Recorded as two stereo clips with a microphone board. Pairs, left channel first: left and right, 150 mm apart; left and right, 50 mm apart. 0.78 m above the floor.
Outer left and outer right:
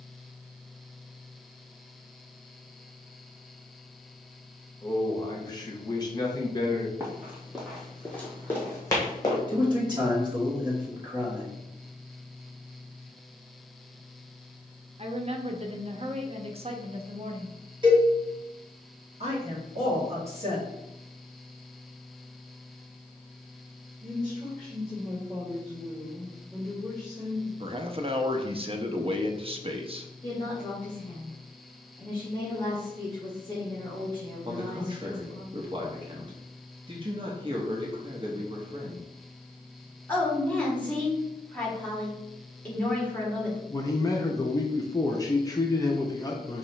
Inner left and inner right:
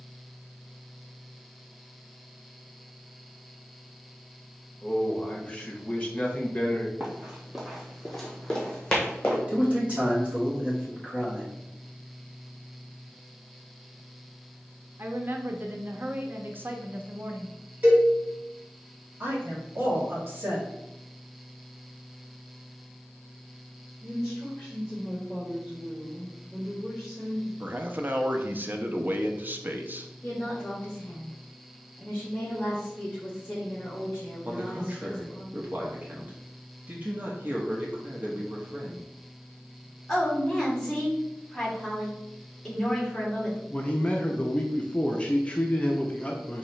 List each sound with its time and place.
4.8 s a man speaking: 25° left (ahead or behind), 1.0 m
7.0 s running footsteps: 15° right (ahead or behind), 1.3 m; by 9.4 s 25° left (ahead or behind), 1.9 m
9.5 s a man speaking: 30° right (ahead or behind), 1.9 m
15.0 s a woman speaking: 40° right (ahead or behind), 0.7 m
17.8 s a cowbell: 30° right (ahead or behind), 2.5 m
19.2 s a woman speaking: 45° right (ahead or behind), 1.7 m
24.0 s a woman speaking: 5° right (ahead or behind), 2.5 m
27.6 s a man speaking: 40° right (ahead or behind), 0.5 m
30.2 s a woman speaking: 15° left (ahead or behind), 2.5 m
34.5 s a man speaking: 35° right (ahead or behind), 0.9 m
40.1 s a woman speaking: 10° left (ahead or behind), 1.8 m
43.7 s a man speaking: 25° left (ahead or behind), 0.5 m